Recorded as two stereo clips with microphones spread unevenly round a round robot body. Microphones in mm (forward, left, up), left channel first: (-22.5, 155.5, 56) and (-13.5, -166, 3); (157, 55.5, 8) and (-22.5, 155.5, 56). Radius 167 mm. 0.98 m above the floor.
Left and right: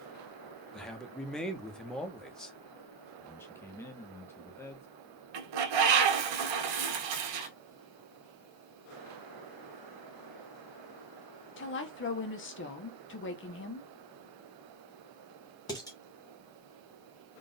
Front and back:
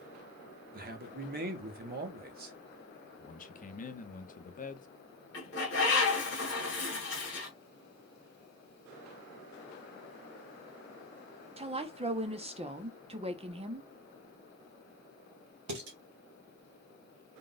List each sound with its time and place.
0.7 s a man speaking: 170° right, 1.0 m
3.2 s a man speaking: 5° left, 0.8 m
5.3 s a bird: 90° right, 1.1 m
11.6 s a woman speaking: 95° left, 0.8 m
15.7 s dishes clattering: 170° left, 1.7 m